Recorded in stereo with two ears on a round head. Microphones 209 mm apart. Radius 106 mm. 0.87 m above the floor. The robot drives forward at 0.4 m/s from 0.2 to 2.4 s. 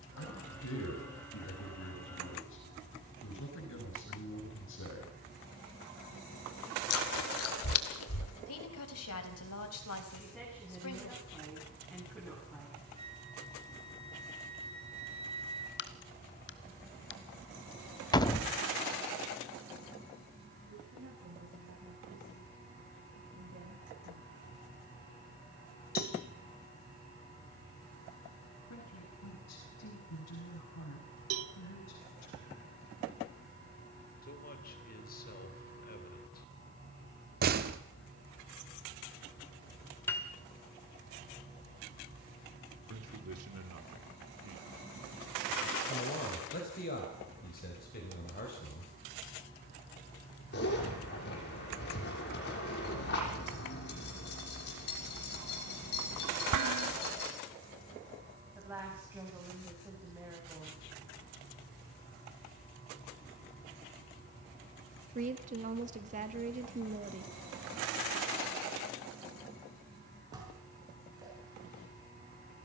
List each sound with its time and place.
0.2 s a man speaking: 70° left (ahead or behind), 6 m; by 5.1 s 60° left (ahead or behind), 6 m
6.9 s chewing: 75° left (ahead or behind), 1.9 m
8.5 s a woman speaking: 75° left (ahead or behind), 4.5 m
10.1 s a woman speaking: 5° left (ahead or behind), 9.5 m
13.0 s a flute: 25° right (ahead or behind), 3.5 m
15.8 s a crack: 50° left (ahead or behind), 1.4 m
18.1 s a door slam: 20° left (ahead or behind), 1.2 m
20.7 s a woman speaking: 60° right (ahead or behind), 8.5 m
25.9 s a cowbell: 45° left (ahead or behind), 4 m
28.7 s a woman speaking: 75° left (ahead or behind), 6.5 m
31.3 s a cowbell: 60° right (ahead or behind), 1.2 m
34.2 s a man speaking: 40° left (ahead or behind), 3.5 m
37.4 s a door slam: 40° right (ahead or behind), 1.5 m
40.1 s a piano: 10° left (ahead or behind), 2 m
42.9 s a man speaking: 70° right (ahead or behind), 3 m
45.9 s a man speaking: 40° left (ahead or behind), 5 m
50.5 s a zipper: 45° left (ahead or behind), 6.5 m
56.5 s dishes clattering: 85° right, 1.5 m
58.5 s a woman speaking: 10° right (ahead or behind), 5.5 m
65.2 s a woman speaking: 30° right (ahead or behind), 1.9 m
70.3 s dishes clattering: 15° right (ahead or behind), 6.5 m